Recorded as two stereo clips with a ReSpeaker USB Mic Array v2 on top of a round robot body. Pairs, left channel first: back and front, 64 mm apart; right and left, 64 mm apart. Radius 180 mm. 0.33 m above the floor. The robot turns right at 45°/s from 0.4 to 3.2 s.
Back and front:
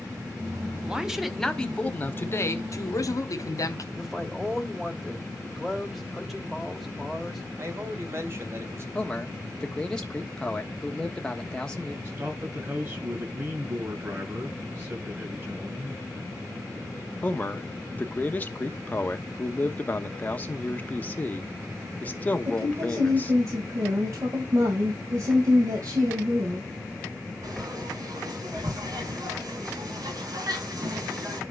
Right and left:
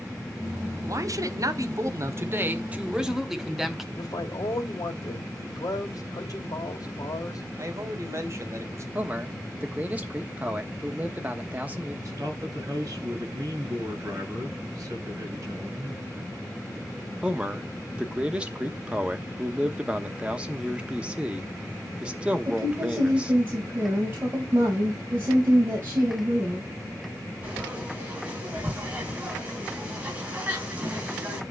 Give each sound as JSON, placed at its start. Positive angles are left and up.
{"t": 0.8, "sound": "a man speaking", "azimuth_deg": 70, "distance_m": 2.0}
{"t": 4.0, "sound": "a man speaking", "azimuth_deg": -85, "distance_m": 2.5}
{"t": 7.6, "sound": "a man speaking", "azimuth_deg": 45, "distance_m": 2.0}
{"t": 8.9, "sound": "a man speaking", "azimuth_deg": 120, "distance_m": 1.4}
{"t": 12.1, "sound": "a man speaking", "azimuth_deg": 55, "distance_m": 7.0}
{"t": 17.2, "sound": "a man speaking", "azimuth_deg": 145, "distance_m": 1.2}
{"t": 22.4, "sound": "a woman speaking", "azimuth_deg": 35, "distance_m": 3.0}
{"t": 27.4, "sound": "frying", "azimuth_deg": 25, "distance_m": 4.5}